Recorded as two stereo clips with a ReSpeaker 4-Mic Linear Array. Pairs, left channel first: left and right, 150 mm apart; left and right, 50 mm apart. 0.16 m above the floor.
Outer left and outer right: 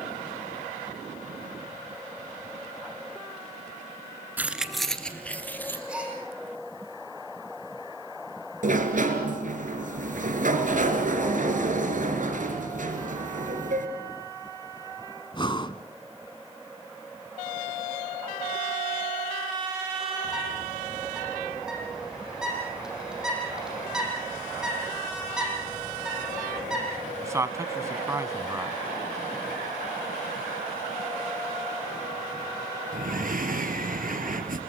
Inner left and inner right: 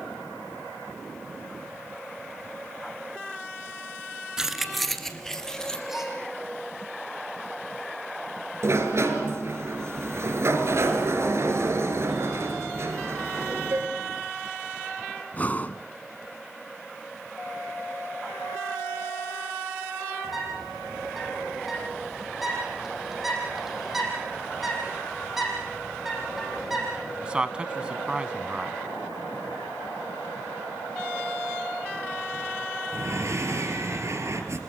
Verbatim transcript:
Soft touch or surprising dry?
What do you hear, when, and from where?
4.4 s keys jangling: 10° right (ahead or behind), 1.3 m; by 5.8 s 15° left (ahead or behind), 3 m
5.9 s a gasp: 5° right (ahead or behind), 6 m
8.6 s a sliding door: 60° right (ahead or behind), 3 m
15.3 s breathing: 35° left (ahead or behind), 0.9 m
20.2 s a bird: 5° right (ahead or behind), 7 m
27.2 s a man speaking: 20° right (ahead or behind), 1.2 m
32.9 s breathing: 70° right (ahead or behind), 3 m